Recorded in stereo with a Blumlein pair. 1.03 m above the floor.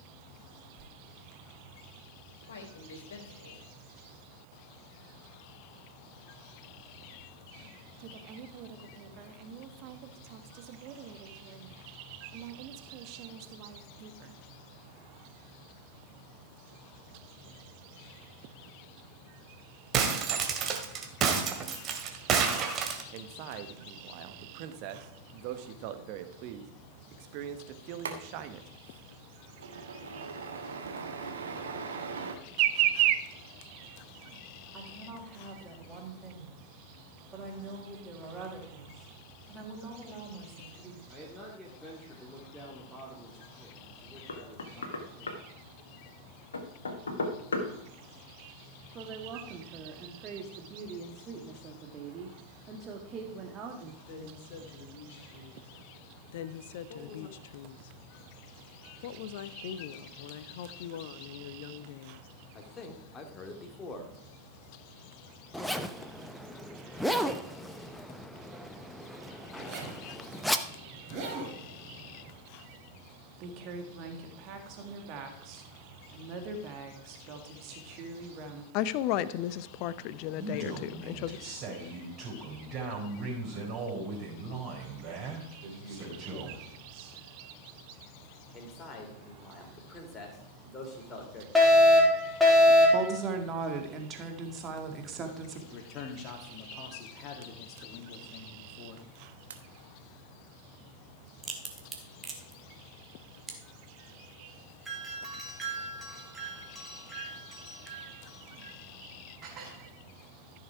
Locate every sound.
0.8 s a whoosh: 30° right, 5 m
2.5 s a man speaking: 65° left, 3 m
8.0 s a woman speaking: 40° right, 1.5 m
19.9 s breaking glass: 30° right, 1.8 m
23.1 s a man speaking: 45° right, 1.3 m
28.1 s boiling: 70° right, 1.4 m
32.6 s a bird: 40° right, 0.7 m
34.7 s a woman speaking: 20° right, 4.5 m
41.1 s a man speaking: 5° left, 2.5 m
44.3 s knocking: 70° left, 1.5 m
49.0 s a woman speaking: 30° right, 1.6 m
54.0 s a woman speaking: 50° left, 3 m
56.3 s a woman speaking: 55° left, 0.7 m
62.5 s a man speaking: 20° left, 2 m
65.5 s a zipper: straight ahead, 0.8 m
69.6 s a zipper: 40° right, 4.5 m
73.4 s a woman speaking: 40° right, 2.5 m
78.7 s a woman speaking: 45° left, 0.6 m
80.4 s a man speaking: 35° right, 4.5 m
85.6 s a man speaking: 45° right, 3 m
88.5 s a man speaking: 20° left, 3.5 m
91.5 s a fire alarm: 5° left, 4 m
92.9 s a woman speaking: 30° right, 2 m
95.7 s a man speaking: 30° left, 3 m
99.5 s a pop: 60° right, 1.1 m
101.4 s a crack: 20° right, 2.5 m
104.8 s a doorbell: 10° right, 3 m
109.4 s dishes clattering: 30° right, 4.5 m